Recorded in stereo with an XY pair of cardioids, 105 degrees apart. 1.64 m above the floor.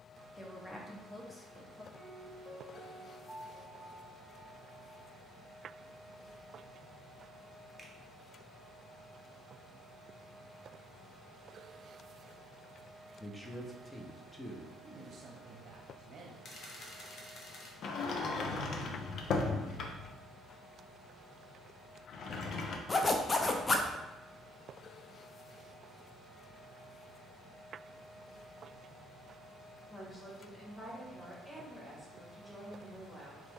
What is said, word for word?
They were wrapped in cloaks. Make sure it's taped, too. There's something about men. Legislative invited her and her escort to join the new lounge.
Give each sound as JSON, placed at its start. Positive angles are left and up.
{"t": 0.4, "sound": "a woman speaking", "azimuth_deg": 20, "distance_m": 1.1}
{"t": 1.9, "sound": "a piano", "azimuth_deg": 30, "distance_m": 0.9}
{"t": 7.8, "sound": "a finger snap", "azimuth_deg": 0, "distance_m": 0.9}
{"t": 13.2, "sound": "a man speaking", "azimuth_deg": 15, "distance_m": 0.9}
{"t": 14.8, "sound": "a woman speaking", "azimuth_deg": -50, "distance_m": 0.9}
{"t": 16.4, "sound": "a camera shutter", "azimuth_deg": 55, "distance_m": 1.0}
{"t": 17.8, "sound": "a sliding door", "azimuth_deg": 60, "distance_m": 0.5}
{"t": 22.9, "sound": "a zipper", "azimuth_deg": 30, "distance_m": 0.5}
{"t": 29.9, "sound": "a woman speaking", "azimuth_deg": 10, "distance_m": 2.0}